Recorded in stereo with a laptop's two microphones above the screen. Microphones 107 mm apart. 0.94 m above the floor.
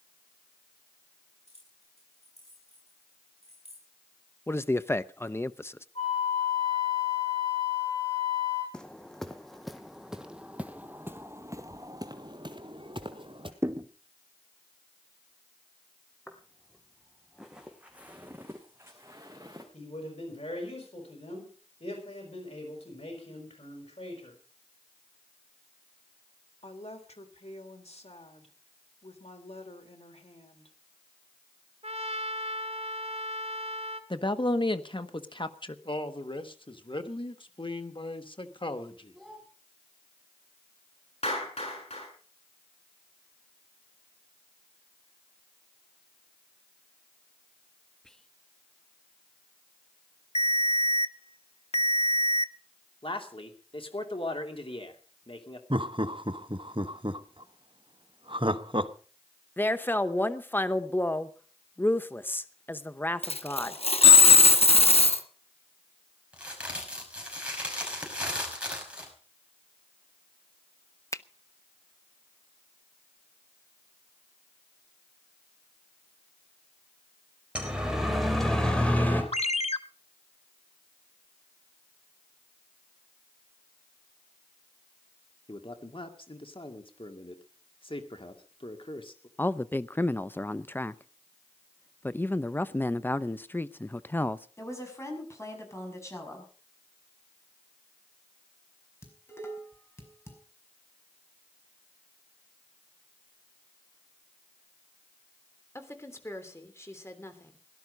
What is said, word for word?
What is the effect on the emphasis? He would have been very useful to them if they had been able to make him turn traitor. I left her pale and sad, with my letter in her hand. The Babylonian camp was captured. All the rest is readily explained by psychology. Lastly, they squirt the water into the air, making a... There fell one final blow, ruthless as the wrath of God. He would let them lapse into silence for a minute, safe perhaps for a curse. All the big criminals are on the track. But even the rough men about in the streets and hotels. There was a friend who played upon the cello. Of the conspiracy, she said nothing.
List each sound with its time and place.
1.5 s keys jangling: 80° left, 9 m
4.5 s a man speaking: 25° left (ahead or behind), 0.6 m
6.0 s a flute: 85° left, 9.5 m
8.7 s footsteps: 5° left (ahead or behind), 2.5 m; by 13.5 s 55° right (ahead or behind), 1.6 m
13.6 s a thud: 25° right (ahead or behind), 0.9 m
16.3 s footsteps: 15° left (ahead or behind), 3.5 m; by 19.6 s 30° right (ahead or behind), 4.5 m
19.7 s a man speaking: 80° left, 5.5 m
26.6 s a woman speaking: 85° left, 3 m
31.8 s a trumpet: 75° right (ahead or behind), 2 m
34.1 s a woman speaking: 50° left (ahead or behind), 1.1 m
35.9 s a man speaking: 50° left (ahead or behind), 1.2 m
39.1 s a child speaking: centre (ahead or behind), 7 m
41.2 s a clap: 80° left, 7.5 m
48.0 s whispering: 5° left (ahead or behind), 1.2 m
50.4 s a ringtone: 75° left (ahead or behind), 1.2 m
53.0 s a man speaking: 60° left (ahead or behind), 3 m
55.7 s laughter: 55° right (ahead or behind), 1.0 m
59.6 s a woman speaking: 20° left (ahead or behind), 0.8 m
63.2 s a dropped coin: 70° left (ahead or behind), 2 m
66.3 s a crack: 10° right (ahead or behind), 6 m
71.1 s a finger snap: 30° left (ahead or behind), 0.6 m
77.5 s a siren: 10° right (ahead or behind), 4.5 m; by 79.2 s 20° left (ahead or behind), 4 m
79.3 s a ringtone: 75° left (ahead or behind), 0.9 m
85.5 s a man speaking: 55° left (ahead or behind), 1.9 m
89.4 s a man speaking: 20° left (ahead or behind), 0.6 m
94.6 s a woman speaking: 25° left (ahead or behind), 6.5 m
99.0 s dishes clattering: 25° left (ahead or behind), 5 m
105.8 s a woman speaking: 25° left (ahead or behind), 3.5 m